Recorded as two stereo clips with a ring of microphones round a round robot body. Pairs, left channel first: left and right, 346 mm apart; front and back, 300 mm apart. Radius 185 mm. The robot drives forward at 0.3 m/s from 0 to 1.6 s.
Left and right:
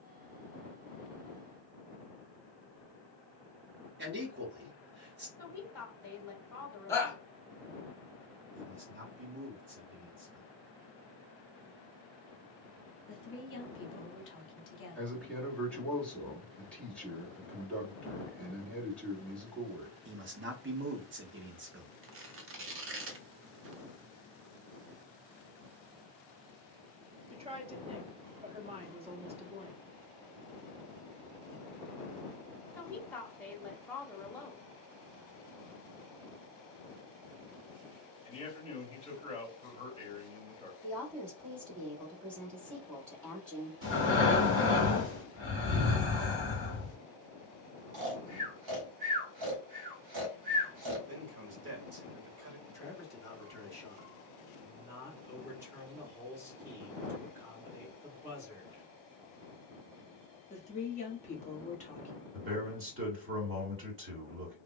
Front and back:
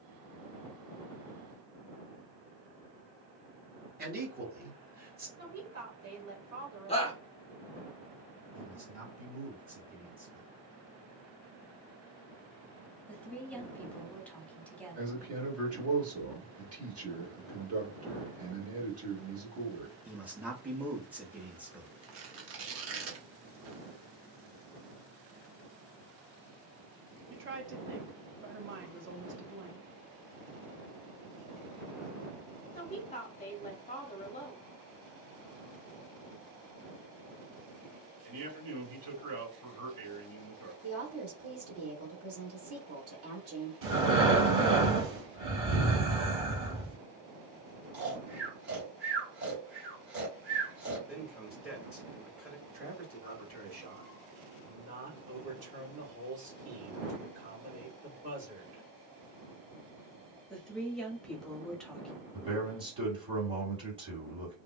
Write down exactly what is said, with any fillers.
And equally, so he thought they had let father ah! He must not be moved, said Gideon Smith. The three young people were talking together. As a piano virtuoso, a teacher, a conductor, and an editor of musical work. He must not be moved, said Gideon Spilett. He tried to think, but her mind was almost a blank. So he thought they had let father alone. In the afternoon, he took her out for her airing in the park. The author is pleased to be able to present a sequel to Aunt Jane. Then comes Dex, and we cut it. Travis did not return a shot. Not overturn the whole scheme to accommodate the buzzard. The three young people were talking. The Baron stood for a moment or two, looking.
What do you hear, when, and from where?
4.0 s a man speaking: 135° right, 1.3 m
5.4 s a woman speaking: 170° left, 1.6 m
6.9 s a shout: 20° left, 0.9 m
8.6 s a man speaking: 130° right, 1.7 m
13.1 s a woman speaking: 80° left, 1.0 m
14.9 s a man speaking: 175° left, 1.6 m
20.1 s a man speaking: 100° right, 0.7 m
22.0 s tearing paper: 140° right, 0.5 m
27.3 s a woman speaking: 155° right, 0.8 m
32.8 s a woman speaking: 10° left, 0.6 m
38.2 s a man speaking: 160° left, 1.9 m
40.8 s a woman speaking: 175° left, 1.7 m
43.8 s breathing: 145° right, 1.5 m
47.9 s snoring: 120° right, 1.0 m
51.1 s a man speaking: 95° right, 1.1 m
52.7 s a man speaking: 170° left, 1.7 m
54.6 s a man speaking: 170° right, 1.7 m
60.5 s a woman speaking: 85° left, 1.1 m
62.3 s a man speaking: 115° right, 1.6 m